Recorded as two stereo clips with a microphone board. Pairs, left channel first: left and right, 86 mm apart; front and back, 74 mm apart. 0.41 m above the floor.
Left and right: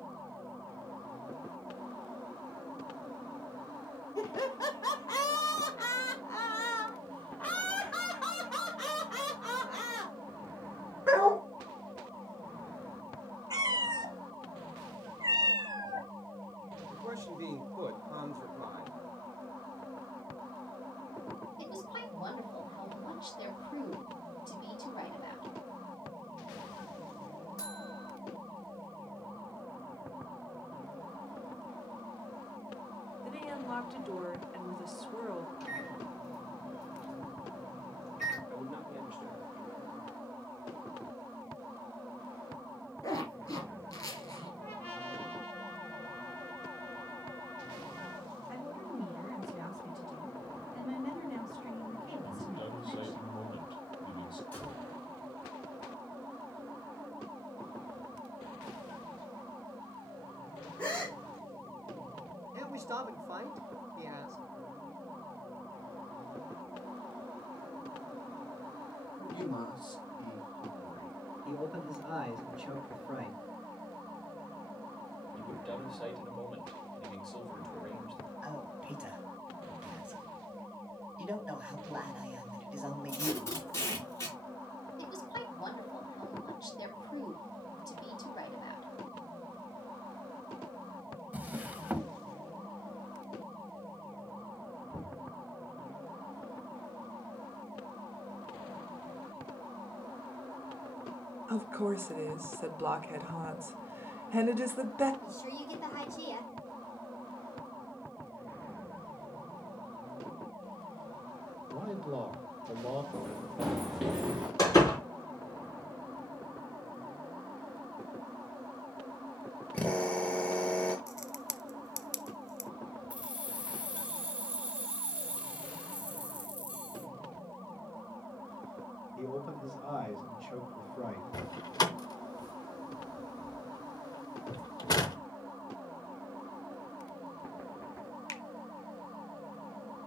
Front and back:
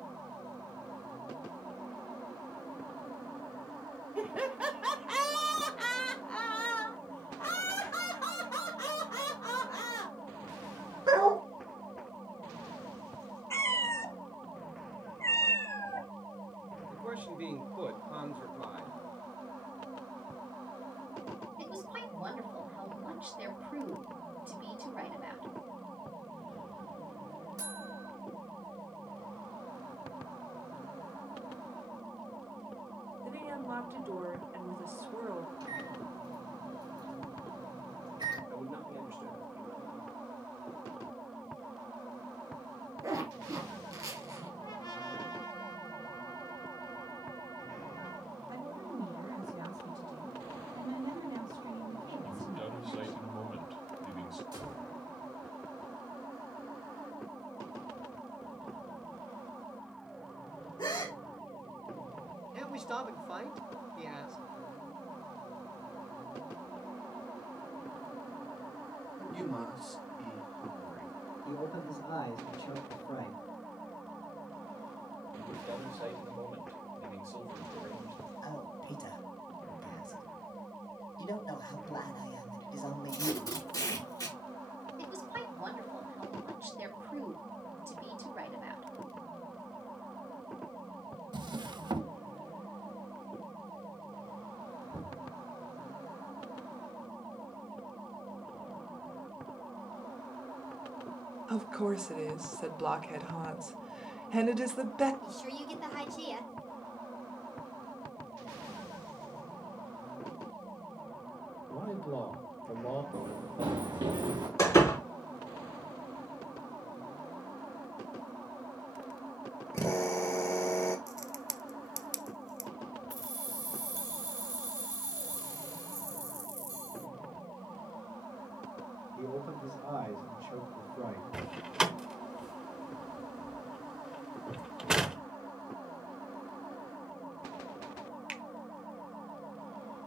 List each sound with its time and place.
4.2 s laughter: 120° left, 1.8 m; by 10.1 s 5° right, 2.5 m
11.1 s a dog barking: 160° right, 2 m
13.5 s a cat meowing: 50° right, 1.3 m
16.9 s a man speaking: 120° right, 1.2 m
21.6 s a woman speaking: 120° left, 2.5 m
27.6 s a buzzer: 140° left, 3 m
33.2 s a woman speaking: 175° left, 1.3 m
35.6 s a microwave: 175° right, 4 m
38.5 s a man speaking: 155° right, 1.8 m
43.0 s a zipper: 140° left, 2 m
44.6 s a trumpet: 20° left, 4.5 m
48.5 s a woman speaking: straight behind, 3.5 m
52.2 s a man speaking: 95° left, 2.5 m
54.5 s a gunshot: 160° left, 5 m
60.8 s a gasp: 15° left, 5 m
62.5 s a man speaking: 105° right, 1.1 m
69.2 s a man speaking: 90° left, 2.5 m
71.5 s a man speaking: 5° right, 5 m
75.4 s a man speaking: 175° left, 1.8 m
78.4 s a man speaking: 15° right, 2.5 m
83.1 s tape being pulled: 35° left, 4 m
85.0 s a woman speaking: 130° left, 2.5 m
91.3 s a drawer: 160° right, 0.6 m
94.9 s knocking: 165° left, 4 m
101.5 s a woman speaking: 110° right, 0.9 m
105.2 s a woman speaking: 90° left, 1.5 m
111.7 s a man speaking: 20° right, 1.4 m
113.1 s running footsteps: 175° left, 2 m; by 114.5 s 165° right, 1.9 m
114.6 s a door slam: 40° left, 3.5 m
119.7 s a drill: 20° left, 1.7 m
121.1 s a crack: 40° left, 0.6 m
123.1 s keys jangling: 20° right, 1.0 m
129.2 s a man speaking: 175° left, 2.0 m
131.3 s a door slam: 100° left, 0.8 m
138.3 s a finger snap: 115° left, 0.8 m